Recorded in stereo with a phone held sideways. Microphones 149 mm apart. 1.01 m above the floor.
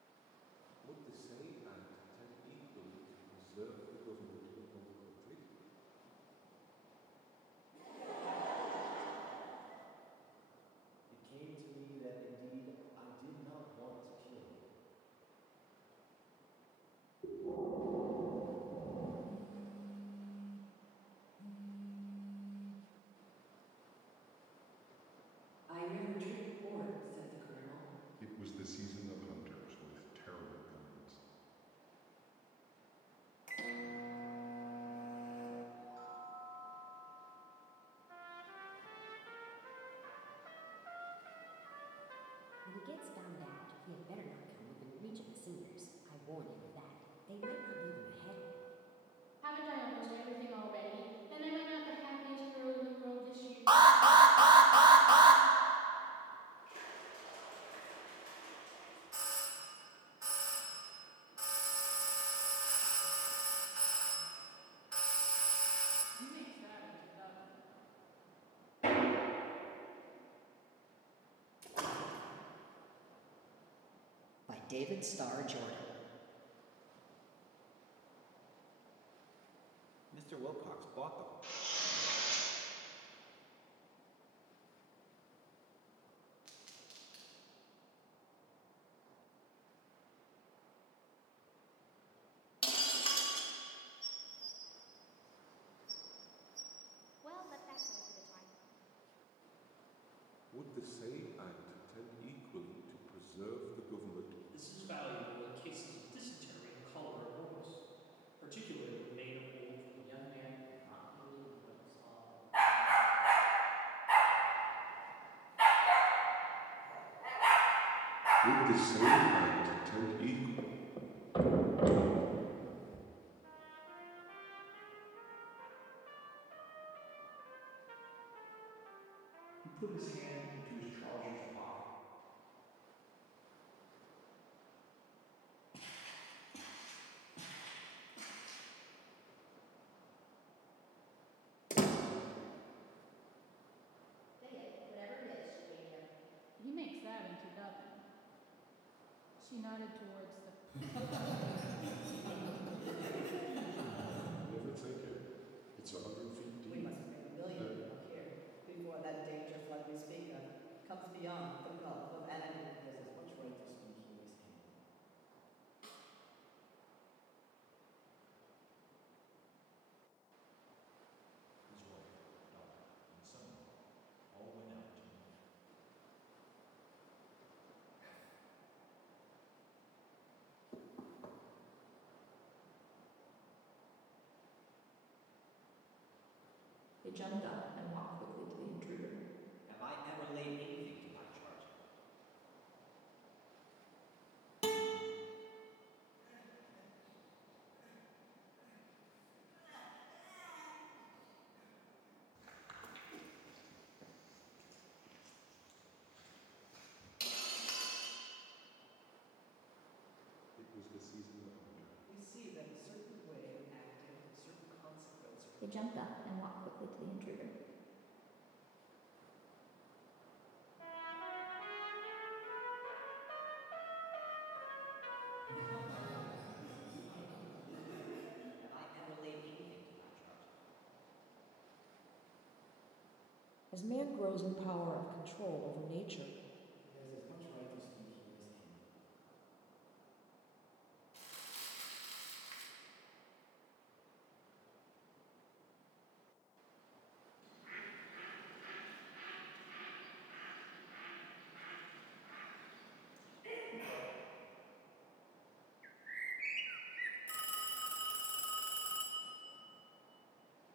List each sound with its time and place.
0.8 s a man speaking: 20° right (ahead or behind), 1.3 m
7.8 s laughter: 65° left (ahead or behind), 1.1 m
11.1 s a man speaking: 25° right (ahead or behind), 2.0 m
17.2 s breathing: 35° left (ahead or behind), 1.2 m
19.2 s a phone buzzing: 55° left (ahead or behind), 0.7 m
25.7 s a woman speaking: 50° right (ahead or behind), 2.5 m
28.2 s a man speaking: 5° right (ahead or behind), 1.3 m
33.5 s a microwave: 60° left (ahead or behind), 0.6 m
35.8 s a chime: 25° right (ahead or behind), 1.8 m
38.1 s a trumpet: 25° right (ahead or behind), 0.8 m
42.6 s a woman speaking: 30° right (ahead or behind), 0.8 m
47.4 s a piano: 55° left (ahead or behind), 0.5 m
49.4 s a woman speaking: 30° right (ahead or behind), 2.5 m
53.7 s an alarm: 30° right (ahead or behind), 0.7 m
56.7 s a splash: 60° left (ahead or behind), 3 m
59.1 s a doorbell: 20° right (ahead or behind), 1.1 m
62.7 s a doorbell: 5° left (ahead or behind), 0.7 m
66.1 s a woman speaking: 25° right (ahead or behind), 1.9 m
68.8 s hammering: 60° left (ahead or behind), 2 m
71.6 s a splash: 75° right (ahead or behind), 1.7 m
74.5 s a man speaking: 50° right (ahead or behind), 0.8 m
80.1 s a man speaking: 45° right (ahead or behind), 0.7 m
81.4 s tearing paper: 10° left (ahead or behind), 2 m
86.5 s a pop: 5° right (ahead or behind), 1.6 m
92.6 s breaking glass: 35° left (ahead or behind), 0.7 m
94.0 s dishes clattering: 50° right (ahead or behind), 1.0 m
97.2 s a woman speaking: 5° left (ahead or behind), 0.7 m
100.5 s a man speaking: 15° left (ahead or behind), 0.8 m
104.5 s a man speaking: 65° left (ahead or behind), 1.8 m
109.9 s a man speaking: 35° right (ahead or behind), 3 m
112.5 s a dog barking: 10° left (ahead or behind), 2.5 m
118.4 s a man speaking: 60° right (ahead or behind), 1.5 m
120.6 s a thud: 30° left (ahead or behind), 0.9 m
123.4 s a trumpet: 45° right (ahead or behind), 0.9 m
129.6 s a man speaking: 65° left (ahead or behind), 1.1 m
135.7 s footsteps: 40° left (ahead or behind), 1.3 m; by 138.7 s 55° left (ahead or behind), 2.5 m
141.7 s a door slam: 60° left (ahead or behind), 0.6 m
144.4 s a woman speaking: 30° right (ahead or behind), 1.4 m
146.6 s a woman speaking: 25° right (ahead or behind), 0.5 m
150.7 s laughter: 50° left (ahead or behind), 2.0 m
154.4 s a man speaking: 5° right (ahead or behind), 1.8 m
156.7 s a woman speaking: 65° right (ahead or behind), 1.9 m
162.7 s a man speaking: 55° left (ahead or behind), 1.7 m
165.8 s a snare drum: 70° left (ahead or behind), 1.0 m
171.7 s a man speaking: 40° right (ahead or behind), 1.9 m
178.0 s whispering: 20° left (ahead or behind), 0.9 m
180.7 s knocking: 40° left (ahead or behind), 0.6 m
187.0 s a woman speaking: 55° right (ahead or behind), 1.6 m
189.7 s a man speaking: 55° left (ahead or behind), 1.4 m
194.6 s a guitar: 45° left (ahead or behind), 0.7 m
196.2 s crying: centre (ahead or behind), 2 m
202.3 s footsteps: 35° right (ahead or behind), 2.0 m; by 207.1 s 10° left (ahead or behind), 2.5 m
207.2 s breaking glass: 75° left (ahead or behind), 1.3 m
210.6 s a man speaking: 20° left (ahead or behind), 1.0 m
212.1 s a man speaking: 10° left (ahead or behind), 2.0 m
215.6 s a woman speaking: 55° right (ahead or behind), 0.5 m
220.8 s a trumpet: 40° left (ahead or behind), 1.2 m
225.4 s laughter: 45° left (ahead or behind), 2 m
228.6 s a man speaking: 75° left (ahead or behind), 2 m
233.7 s a woman speaking: 40° left (ahead or behind), 0.6 m
236.8 s a man speaking: 70° left (ahead or behind), 2.5 m
241.1 s crumpling: 45° left (ahead or behind), 0.9 m
247.4 s a bird: 75° right (ahead or behind), 2 m
253.4 s a sneeze: 60° left (ahead or behind), 1.6 m
255.8 s a bird: 5° left (ahead or behind), 0.6 m
257.3 s a phone ringing: 10° left (ahead or behind), 1.0 m